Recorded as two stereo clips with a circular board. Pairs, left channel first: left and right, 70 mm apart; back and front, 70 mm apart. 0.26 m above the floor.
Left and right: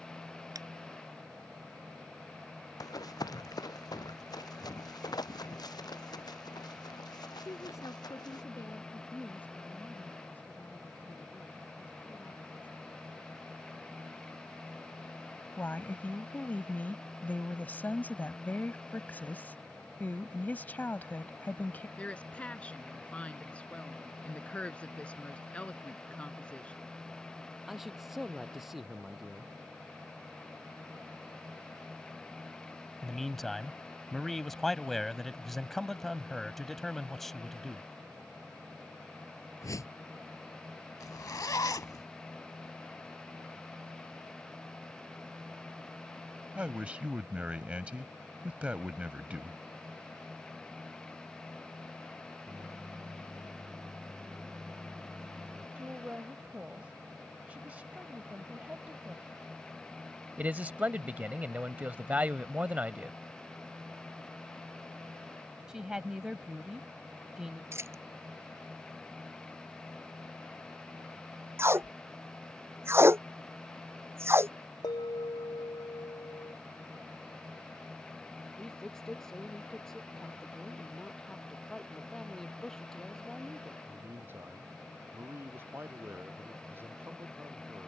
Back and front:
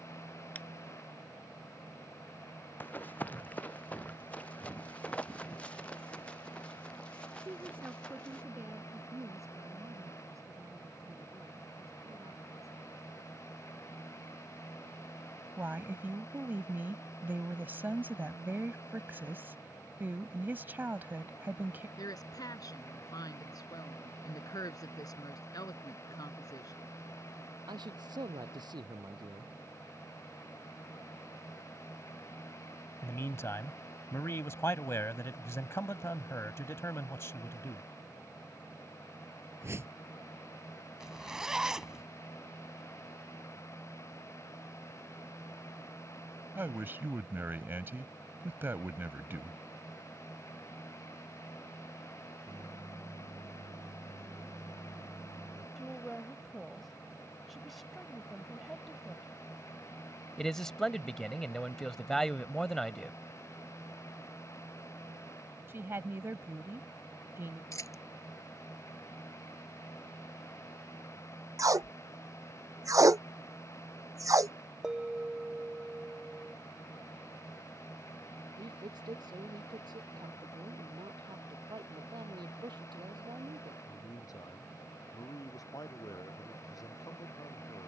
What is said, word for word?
See herself put into bed confused by the man who was getting ready for the day and to pull out his hair. Why, if you will believe me, they were the sons of that very Phrixus, who, in his childhood, had been ca- There is passion in the mind of a swellman in the curves of this most eloquent composition. I should so like to see her, my dear. In the meantime, Marie was quite aware that it was incumbent on her to determine what she would do. I wish you would marry Auntie, but that would never do. She will wear her pearls. She'll be strung with them from head to foot. It is a splendid beginning, and no one feels the value of it more than I do. She had neither beauty, genius... We fixed it so we could sit comfortably and not have to frighten a family of Bushytails by moving. In the meantime, Marie was quite aware that it was incumbent on her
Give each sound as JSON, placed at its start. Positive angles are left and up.
{"t": 0.6, "sound": "a finger snap", "azimuth_deg": -115}
{"t": 2.8, "sound": "running footsteps", "azimuth_deg": 115}
{"t": 7.4, "sound": "a woman speaking", "azimuth_deg": 55}
{"t": 9.1, "sound": "a woman speaking", "azimuth_deg": 30}
{"t": 15.6, "sound": "a woman speaking", "azimuth_deg": 40}
{"t": 22.0, "sound": "a woman speaking", "azimuth_deg": 160}
{"t": 27.7, "sound": "a man speaking", "azimuth_deg": -5}
{"t": 33.0, "sound": "a man speaking", "azimuth_deg": 175}
{"t": 39.6, "sound": "a whoosh", "azimuth_deg": 50}
{"t": 41.0, "sound": "a zipper", "azimuth_deg": 80}
{"t": 46.5, "sound": "a man speaking", "azimuth_deg": -30}
{"t": 52.5, "sound": "a microwave", "azimuth_deg": -10}
{"t": 55.8, "sound": "a woman speaking", "azimuth_deg": -90}
{"t": 60.4, "sound": "a man speaking", "azimuth_deg": -110}
{"t": 65.7, "sound": "a woman speaking", "azimuth_deg": -15}
{"t": 67.7, "sound": "a dropped coin", "azimuth_deg": -140}
{"t": 71.6, "sound": "tape being pulled", "azimuth_deg": -40}
{"t": 74.8, "sound": "a bell", "azimuth_deg": 80}
{"t": 78.6, "sound": "a woman speaking", "azimuth_deg": 5}
{"t": 83.9, "sound": "a man speaking", "azimuth_deg": -150}